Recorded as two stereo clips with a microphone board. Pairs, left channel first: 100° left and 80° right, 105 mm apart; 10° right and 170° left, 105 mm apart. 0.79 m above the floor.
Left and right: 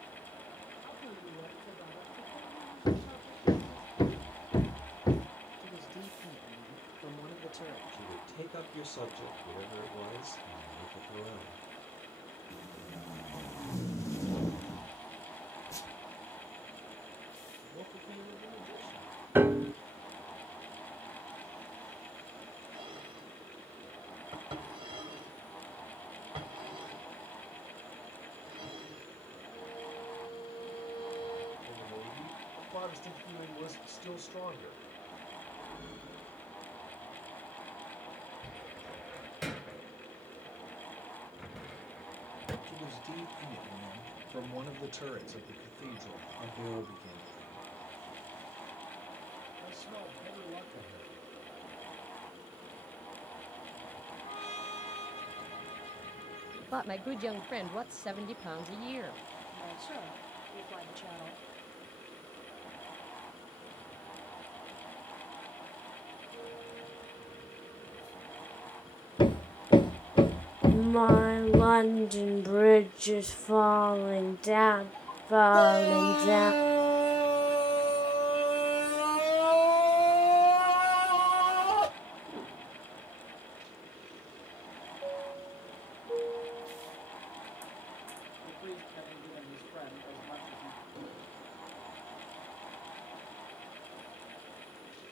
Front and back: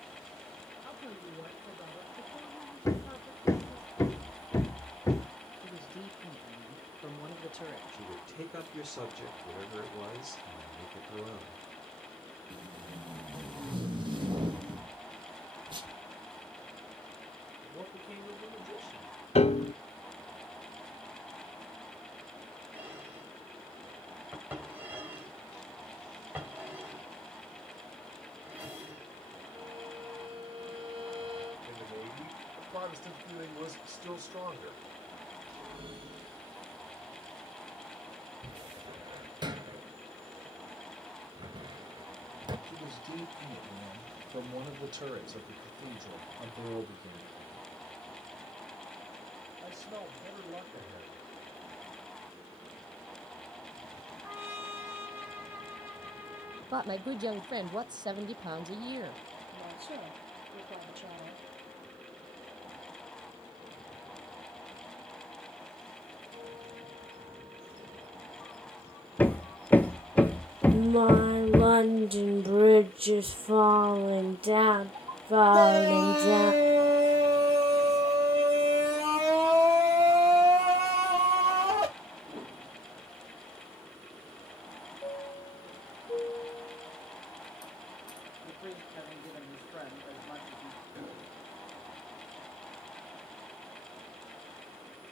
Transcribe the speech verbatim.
I'll tell you what, said Robert. Before we leave the carpet, he was decoming from one of the turrets. She would take up your subject, whatever it was, and make it her own. What became of the magician? Protestant feeling was still stronger. She was deep in it now from one of the turrets of the cathedral. A bell began to ring. I smell better luck ahead. But my good young friend, what's seventy pounds a year? Not sure, replied the child. My London Bridge is falling down, falling down. The priest, having given his friend as much as he could,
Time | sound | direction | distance
0.8 | a woman speaking | 70° left | 1.7 m
2.9 | hammering | 45° left | 0.6 m
5.6 | a man speaking | 65° left | 1.2 m
7.9 | a man speaking | 80° left | 3 m
12.5 | tape being pulled | 155° left | 1.4 m
17.6 | a man speaking | 105° right | 3.5 m
19.4 | a piano | 10° right | 0.6 m
22.7 | dishes clattering | 115° right | 4 m
29.5 | a violin | 140° left | 1.6 m
31.7 | a man speaking | 120° left | 3.5 m
35.4 | a whoosh | 175° left | 1.1 m
38.4 | a cupboard door | 170° right | 0.9 m
42.7 | a man speaking | 140° right | 3.5 m
49.6 | a man speaking | 130° right | 4.5 m
54.2 | a trumpet | 100° left | 2 m
56.7 | a woman speaking | 155° right | 0.6 m
59.5 | a woman speaking | 175° right | 2.0 m
66.3 | a guitar | 130° left | 3 m
69.2 | hammering | 60° left | 0.8 m
70.7 | singing | 175° right | 1.1 m
75.5 | a shout | 115° left | 2.5 m
82.3 | a piano | 145° right | 4 m
85.0 | a chime | 15° right | 0.6 m
88.4 | a man speaking | 55° left | 2 m
91.0 | an explosion | 120° right | 4 m